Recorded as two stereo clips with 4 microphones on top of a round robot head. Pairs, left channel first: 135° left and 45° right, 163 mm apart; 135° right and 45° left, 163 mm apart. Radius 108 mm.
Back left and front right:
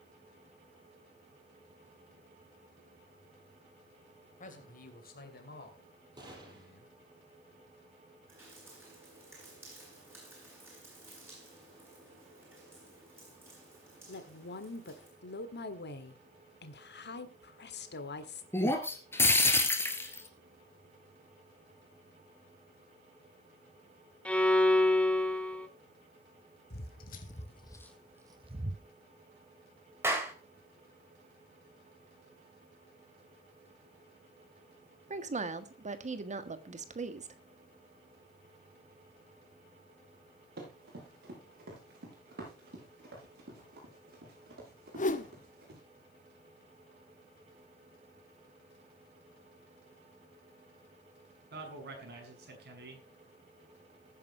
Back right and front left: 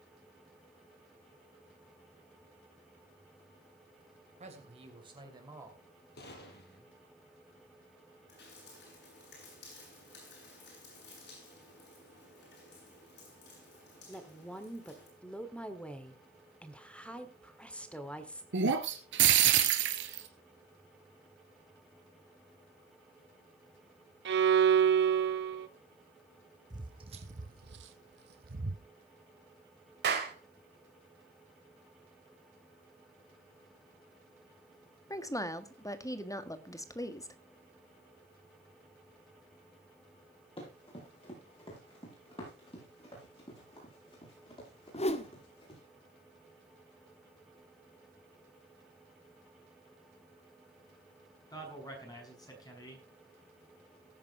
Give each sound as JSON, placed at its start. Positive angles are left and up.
{"t": 4.4, "sound": "a man speaking", "azimuth_deg": 95, "distance_m": 3.0}
{"t": 6.2, "sound": "a gunshot", "azimuth_deg": -110, "distance_m": 3.5}
{"t": 8.3, "sound": "dripping", "azimuth_deg": -120, "distance_m": 8.5}
{"t": 14.1, "sound": "a woman speaking", "azimuth_deg": 140, "distance_m": 1.8}
{"t": 18.5, "sound": "breaking glass", "azimuth_deg": 60, "distance_m": 1.9}
{"t": 24.2, "sound": "a violin", "azimuth_deg": 55, "distance_m": 1.1}
{"t": 26.7, "sound": "footsteps", "azimuth_deg": 110, "distance_m": 1.8}
{"t": 30.0, "sound": "a clap", "azimuth_deg": 30, "distance_m": 3.5}
{"t": 35.1, "sound": "a woman speaking", "azimuth_deg": -70, "distance_m": 1.7}
{"t": 40.6, "sound": "running footsteps", "azimuth_deg": -75, "distance_m": 9.0}
{"t": 45.0, "sound": "a whoosh", "azimuth_deg": 175, "distance_m": 1.6}
{"t": 51.5, "sound": "a man speaking", "azimuth_deg": -70, "distance_m": 6.5}